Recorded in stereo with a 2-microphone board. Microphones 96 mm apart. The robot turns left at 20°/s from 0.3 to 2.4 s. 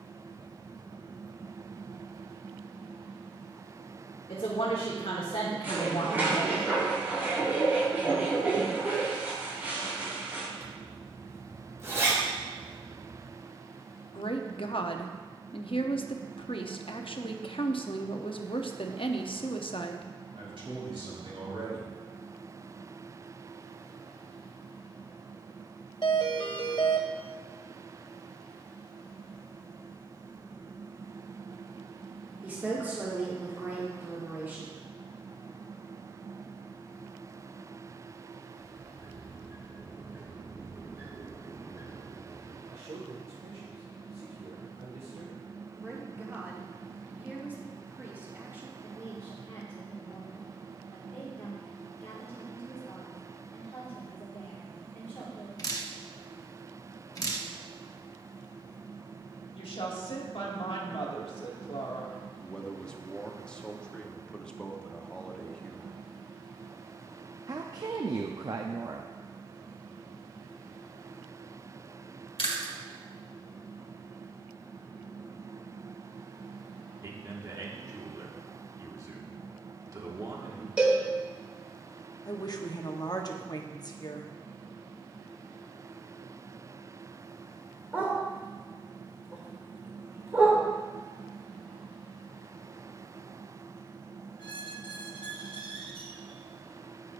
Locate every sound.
4.3 s a woman speaking: 65° left (ahead or behind), 1.3 m
5.6 s dishes clattering: 20° right (ahead or behind), 3 m
10.6 s a zipper: 30° right (ahead or behind), 3 m
14.2 s a woman speaking: 65° left (ahead or behind), 0.7 m
20.4 s a man speaking: 65° right (ahead or behind), 3.5 m
26.0 s a doorbell: 55° left (ahead or behind), 1.0 m
32.4 s a woman speaking: 20° right (ahead or behind), 1.9 m
38.5 s a sliding door: 25° right (ahead or behind), 1.5 m
42.7 s a man speaking: 85° right, 1.5 m
45.8 s a woman speaking: 20° right (ahead or behind), 2 m
48.8 s a woman speaking: 25° left (ahead or behind), 1.7 m
55.6 s dripping: 40° left (ahead or behind), 1.0 m
59.5 s a woman speaking: 70° left (ahead or behind), 1.8 m
62.4 s a man speaking: 10° left (ahead or behind), 0.9 m
67.5 s a woman speaking: 45° right (ahead or behind), 0.5 m
72.4 s chewing: 85° left, 1.4 m
77.0 s a man speaking: 35° right (ahead or behind), 1.6 m
80.8 s a cowbell: 10° right (ahead or behind), 1.7 m
82.2 s a woman speaking: 45° left (ahead or behind), 0.9 m
87.9 s a dog barking: 20° right (ahead or behind), 1.7 m
94.4 s a squeak: 50° left (ahead or behind), 1.5 m